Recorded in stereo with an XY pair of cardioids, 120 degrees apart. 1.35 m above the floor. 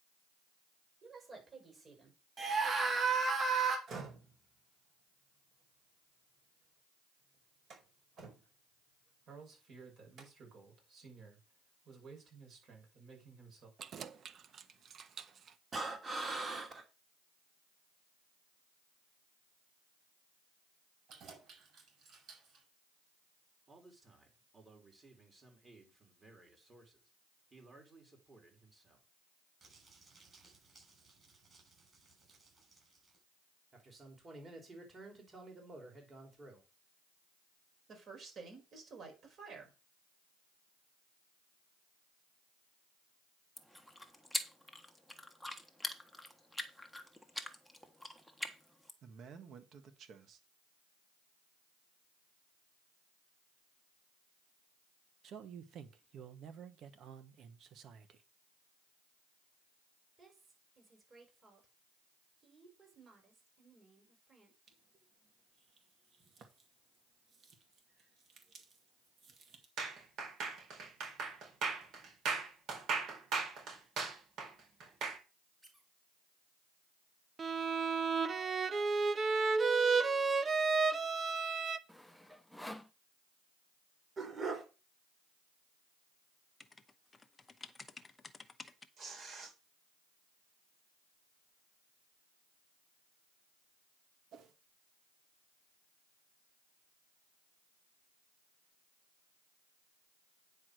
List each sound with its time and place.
1.0 s a woman speaking: 35° right, 6.5 m
2.4 s a scream: 30° right, 2 m
3.9 s a door slam: 50° right, 5 m
9.3 s a man speaking: 50° right, 6 m
13.8 s keys jangling: 45° right, 0.8 m
15.7 s breathing: 30° right, 2.5 m
21.1 s keys jangling: 65° right, 5.5 m
23.7 s a man speaking: 25° right, 3.5 m
29.6 s crumpling: 30° right, 7 m
33.7 s a man speaking: 25° right, 3.5 m
37.9 s a woman speaking: 45° right, 5 m
43.6 s chewing: straight ahead, 1.3 m
49.0 s a man speaking: 55° right, 1.6 m
55.2 s a man speaking: 60° right, 1.3 m
60.2 s a woman speaking: 30° right, 5 m
64.7 s crushing: 45° right, 2 m
69.8 s a clap: 60° right, 4.5 m
75.6 s a squeak: 15° right, 3 m
77.4 s a violin: 30° right, 0.7 m
81.9 s sawing: straight ahead, 0.7 m
84.2 s a dog barking: 30° right, 5 m
86.6 s writing: 20° left, 0.8 m
89.0 s tearing paper: 50° right, 4 m
94.3 s a whoosh: 65° right, 1.5 m